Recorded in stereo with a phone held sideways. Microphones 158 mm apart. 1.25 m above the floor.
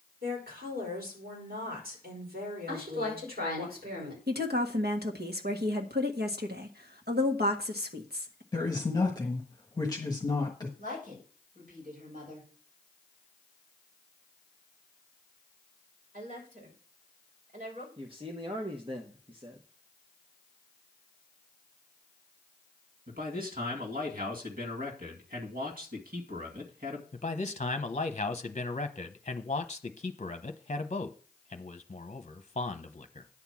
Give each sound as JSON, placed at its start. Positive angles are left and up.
{"t": 0.2, "sound": "a woman speaking", "side_deg": -80, "distance_m": 5.0}
{"t": 2.7, "sound": "a woman speaking", "side_deg": -80, "distance_m": 5.5}
{"t": 4.3, "sound": "a woman speaking", "side_deg": -85, "distance_m": 1.3}
{"t": 8.5, "sound": "a man speaking", "side_deg": 25, "distance_m": 1.4}
{"t": 10.8, "sound": "a woman speaking", "side_deg": -60, "distance_m": 7.0}
{"t": 16.1, "sound": "a woman speaking", "side_deg": -60, "distance_m": 5.5}
{"t": 18.0, "sound": "a man speaking", "side_deg": -35, "distance_m": 1.1}
{"t": 23.1, "sound": "a man speaking", "side_deg": -65, "distance_m": 2.5}
{"t": 27.1, "sound": "a man speaking", "side_deg": 45, "distance_m": 0.9}